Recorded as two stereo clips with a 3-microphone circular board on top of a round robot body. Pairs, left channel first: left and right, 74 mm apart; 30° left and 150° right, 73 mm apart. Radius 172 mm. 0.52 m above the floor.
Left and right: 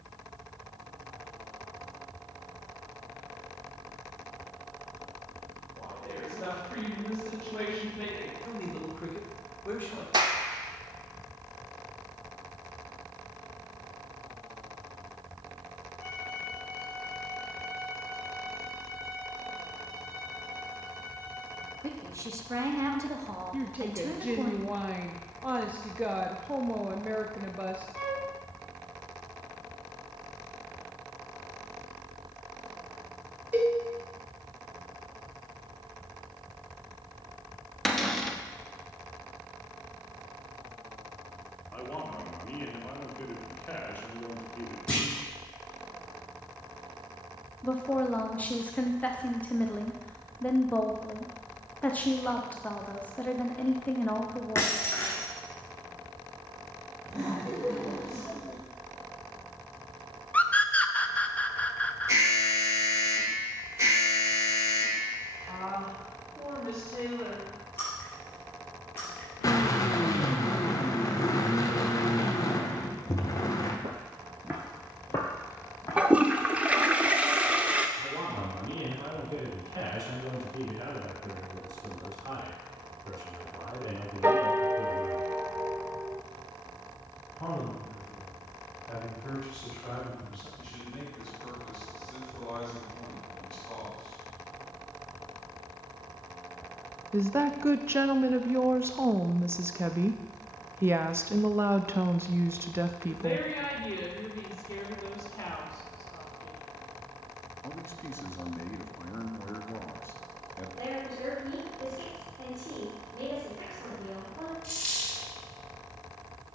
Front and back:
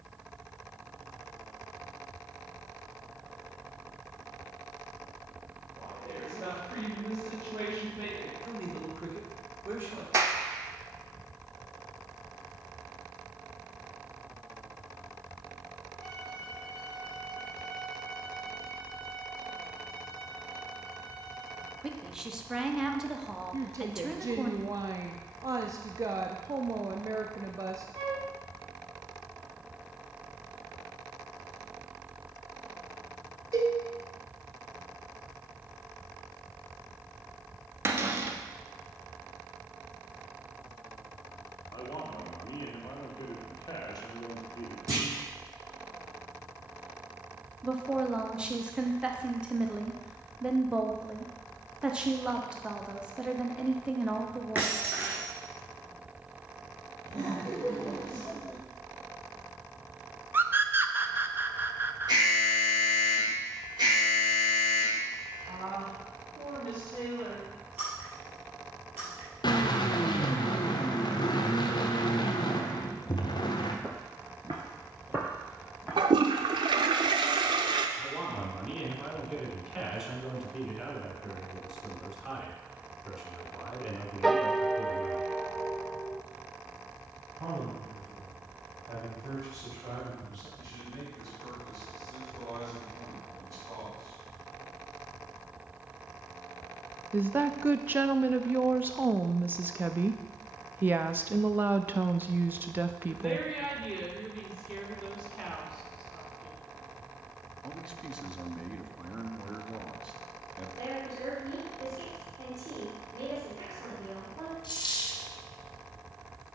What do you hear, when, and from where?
5.8 s a woman speaking: 155° left, 3.5 m
8.4 s a man speaking: 150° left, 2 m
10.1 s a clap: 105° right, 1.4 m
16.0 s a violin: 150° right, 4.5 m
21.8 s a woman speaking: 70° right, 1.4 m
23.5 s a woman speaking: 155° right, 0.8 m
27.9 s a flute: 170° right, 2.5 m
33.5 s a cowbell: 150° right, 1.6 m
37.9 s a cupboard door: 175° left, 1.4 m
41.7 s a man speaking: 25° left, 1.9 m
44.9 s a clunk: 165° left, 4.5 m
47.6 s a woman speaking: 145° left, 1.2 m
54.5 s breaking glass: 140° left, 0.6 m
57.0 s laughter: 170° right, 4.5 m
60.3 s a scream: 155° left, 0.9 m
62.1 s an alarm: 140° right, 4.5 m
65.5 s a woman speaking: 145° right, 4.5 m
67.8 s breaking glass: 150° left, 4 m
69.4 s a drill: 45° left, 0.9 m
73.8 s footsteps: 60° right, 0.9 m; by 76.0 s 140° left, 1.9 m
76.0 s a toilet flushing: 165° right, 0.5 m
78.0 s a man speaking: 70° right, 3 m
84.2 s a piano: 60° right, 0.7 m
87.4 s a man speaking: 170° left, 4 m
90.6 s a man speaking: 165° left, 5 m
97.1 s a woman speaking: 110° right, 0.7 m
103.1 s a woman speaking: 135° left, 2.5 m
107.6 s a man speaking: 135° left, 1.0 m
110.8 s a woman speaking: 120° right, 2.5 m
114.6 s a dropped coin: 10° left, 2 m